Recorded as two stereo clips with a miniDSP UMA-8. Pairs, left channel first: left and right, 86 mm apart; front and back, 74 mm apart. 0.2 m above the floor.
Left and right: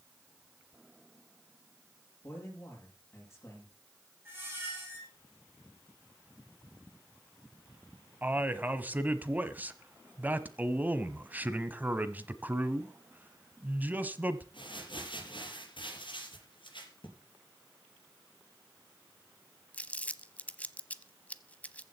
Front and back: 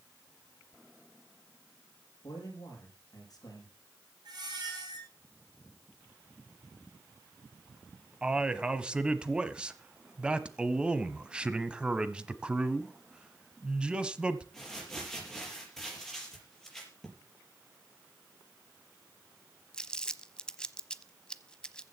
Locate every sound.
2.2 s a man speaking: 30° left, 6 m
4.2 s a squeak: 155° right, 8 m
8.2 s a man speaking: 125° right, 1.1 m
14.5 s crumpling: 85° left, 5.5 m
19.7 s crumpling: 55° left, 0.8 m